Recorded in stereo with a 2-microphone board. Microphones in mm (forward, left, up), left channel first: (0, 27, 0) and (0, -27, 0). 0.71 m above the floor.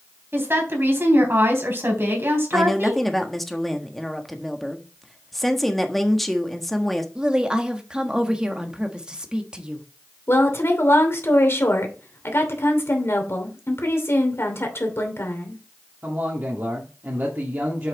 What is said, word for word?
Is that the reason your eyes are so big? Asked Dorothy. I know nothing about Mister Lin, interrupted Milburn, sensing that Ling Chu in some way is... Lily, I have come over here on purpose to speak to you. Well, to make a long story short, I got to Constantinople and pretty soon found touch with Blinkiron. Come along, Danglars, and let the young gentleman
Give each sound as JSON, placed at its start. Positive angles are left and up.
{"t": 0.3, "sound": "a woman speaking", "side_deg": -50, "distance_m": 4.0}
{"t": 2.5, "sound": "a woman speaking", "side_deg": 5, "distance_m": 1.3}
{"t": 7.2, "sound": "a woman speaking", "side_deg": -15, "distance_m": 1.4}
{"t": 10.3, "sound": "a woman speaking", "side_deg": 55, "distance_m": 2.5}
{"t": 16.0, "sound": "a man speaking", "side_deg": -45, "distance_m": 1.7}